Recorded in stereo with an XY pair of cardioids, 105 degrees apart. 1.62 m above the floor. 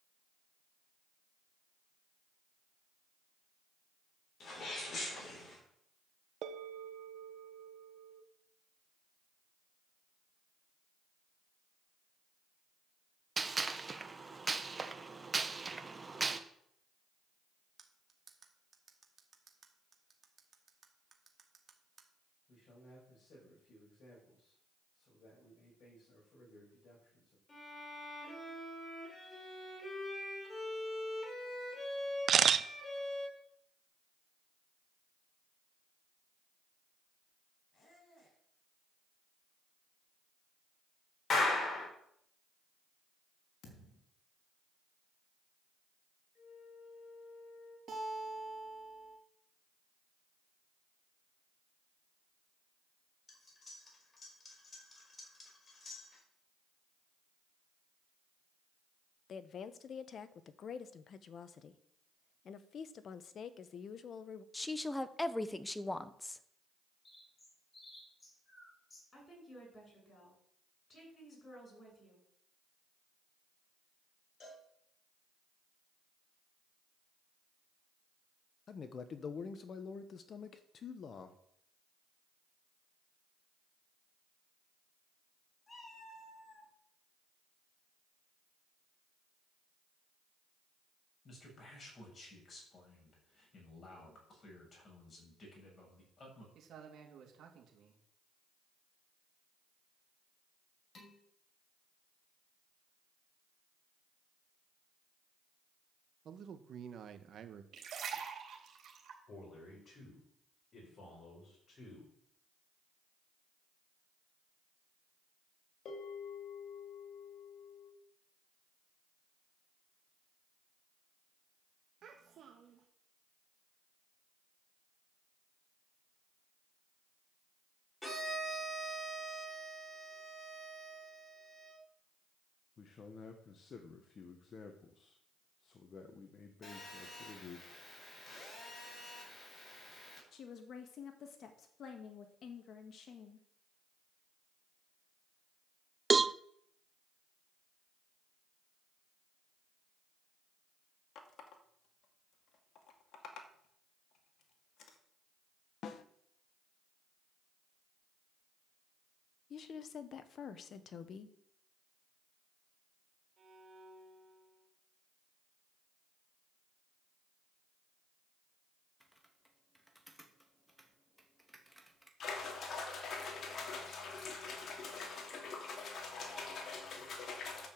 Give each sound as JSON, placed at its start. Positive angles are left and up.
{"t": 4.4, "sound": "a sneeze", "azimuth_deg": 50, "distance_m": 7.0}
{"t": 6.4, "sound": "a bell", "azimuth_deg": -70, "distance_m": 1.3}
{"t": 13.4, "sound": "a gunshot", "azimuth_deg": -25, "distance_m": 1.4}
{"t": 17.8, "sound": "cutlery clinking", "azimuth_deg": -35, "distance_m": 2.5}
{"t": 22.5, "sound": "a man speaking", "azimuth_deg": 50, "distance_m": 7.0}
{"t": 27.5, "sound": "a violin", "azimuth_deg": 30, "distance_m": 5.0}
{"t": 32.3, "sound": "a camera shutter", "azimuth_deg": -50, "distance_m": 0.8}
{"t": 37.7, "sound": "a squeak", "azimuth_deg": 40, "distance_m": 7.5}
{"t": 41.3, "sound": "a clap", "azimuth_deg": 50, "distance_m": 4.0}
{"t": 43.6, "sound": "a thud", "azimuth_deg": 65, "distance_m": 4.5}
{"t": 46.4, "sound": "a flute", "azimuth_deg": 30, "distance_m": 8.5}
{"t": 47.9, "sound": "a guitar", "azimuth_deg": -40, "distance_m": 5.0}
{"t": 53.3, "sound": "cutlery clinking", "azimuth_deg": 35, "distance_m": 4.5}
{"t": 59.3, "sound": "a woman speaking", "azimuth_deg": 55, "distance_m": 1.2}
{"t": 64.5, "sound": "a woman speaking", "azimuth_deg": 10, "distance_m": 1.1}
{"t": 67.0, "sound": "a bird", "azimuth_deg": 25, "distance_m": 3.5}
{"t": 69.1, "sound": "a woman speaking", "azimuth_deg": 30, "distance_m": 9.0}
{"t": 74.4, "sound": "a cowbell", "azimuth_deg": 40, "distance_m": 5.0}
{"t": 78.7, "sound": "a man speaking", "azimuth_deg": 50, "distance_m": 1.1}
{"t": 85.7, "sound": "a cat meowing", "azimuth_deg": 25, "distance_m": 6.5}
{"t": 91.2, "sound": "a man speaking", "azimuth_deg": 35, "distance_m": 8.0}
{"t": 96.5, "sound": "a man speaking", "azimuth_deg": -65, "distance_m": 3.0}
{"t": 101.0, "sound": "dishes clattering", "azimuth_deg": 35, "distance_m": 5.5}
{"t": 106.2, "sound": "a man speaking", "azimuth_deg": -55, "distance_m": 1.6}
{"t": 107.7, "sound": "a splash", "azimuth_deg": -65, "distance_m": 4.0}
{"t": 109.3, "sound": "a man speaking", "azimuth_deg": 40, "distance_m": 8.0}
{"t": 115.8, "sound": "a bell", "azimuth_deg": 60, "distance_m": 5.5}
{"t": 122.0, "sound": "a child speaking", "azimuth_deg": -60, "distance_m": 1.6}
{"t": 128.0, "sound": "a violin", "azimuth_deg": 15, "distance_m": 6.0}
{"t": 132.8, "sound": "a man speaking", "azimuth_deg": 45, "distance_m": 1.6}
{"t": 136.6, "sound": "a phone buzzing", "azimuth_deg": 30, "distance_m": 8.5}
{"t": 140.3, "sound": "a woman speaking", "azimuth_deg": 60, "distance_m": 1.7}
{"t": 146.1, "sound": "a cowbell", "azimuth_deg": -25, "distance_m": 0.6}
{"t": 151.2, "sound": "a running tap", "azimuth_deg": 70, "distance_m": 2.0}
{"t": 155.8, "sound": "a snare drum", "azimuth_deg": 60, "distance_m": 1.2}
{"t": 159.5, "sound": "a woman speaking", "azimuth_deg": 55, "distance_m": 1.3}
{"t": 163.4, "sound": "a violin", "azimuth_deg": -50, "distance_m": 5.0}
{"t": 169.0, "sound": "typing on a keyboard", "azimuth_deg": 0, "distance_m": 2.5}
{"t": 172.2, "sound": "a splash", "azimuth_deg": 55, "distance_m": 3.0}